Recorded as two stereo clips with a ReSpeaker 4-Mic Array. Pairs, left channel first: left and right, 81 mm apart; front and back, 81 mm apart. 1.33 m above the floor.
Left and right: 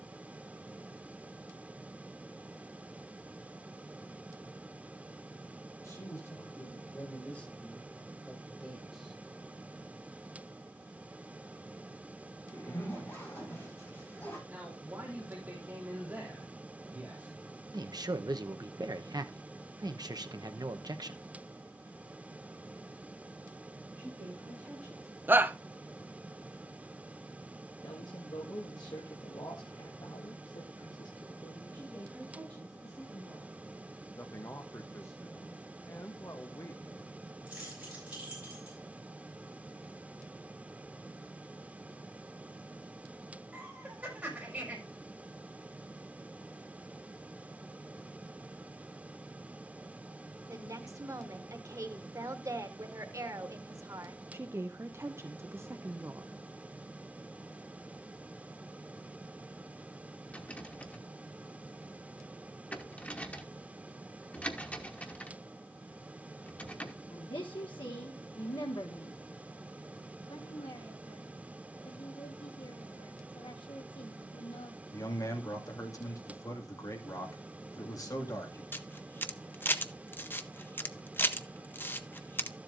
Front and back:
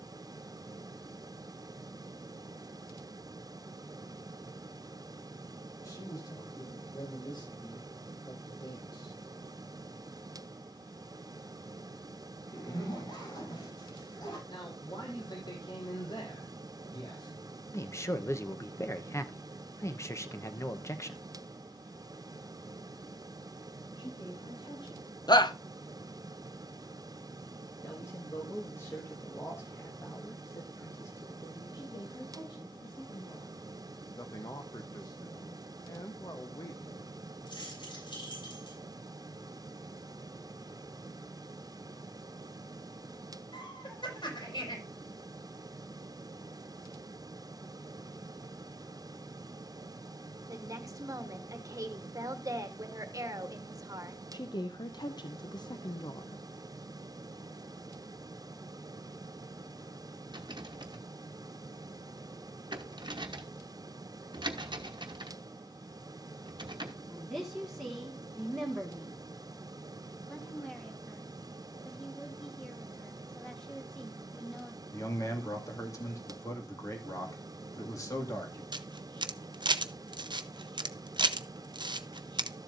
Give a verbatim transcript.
She was talking reminiscently of the banks. Now, why do you think they came in there? He asked. I am sure Lizzie will be very happy. I am sure she can have no objection. Ah! Ellis and Bobo in search of the lost half hour, said the princess to the baby. She gave her attention. Is something wrong? Nothing awkward this time. And while waiting. The next moment, Acady fell dead with her arrow in his heart. She gave her attention to the second drawer. When this you see, remember me. Let him marry her, but he would be here with her, so that she would see him would know. The young man brought the herdsman to the foot of the great rock, but it was so dark.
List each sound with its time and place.
5.8 s a man speaking: 40° left, 3.5 m; by 9.2 s 5° right, 3.5 m
12.5 s a zipper: 30° left, 9.5 m
14.5 s a man speaking: 20° right, 3.5 m
17.7 s a man speaking: 55° right, 0.8 m
24.0 s a woman speaking: 5° left, 9.5 m
25.3 s a shout: 25° right, 0.7 m
27.8 s a man speaking: 55° left, 1.6 m
31.7 s a woman speaking: 15° left, 7.5 m
34.2 s a man speaking: 40° left, 0.8 m
37.5 s keys jangling: 10° right, 6 m
43.5 s laughter: 15° right, 5.5 m
50.5 s a woman speaking: 135° right, 1.2 m
54.3 s a woman speaking: 30° right, 0.7 m
60.3 s a rattle: 165° left, 1.0 m
67.1 s a woman speaking: 90° left, 1.6 m
70.3 s a woman speaking: 80° left, 1.8 m
74.9 s a man speaking: 45° left, 2 m
78.7 s a camera shutter: 155° left, 0.6 m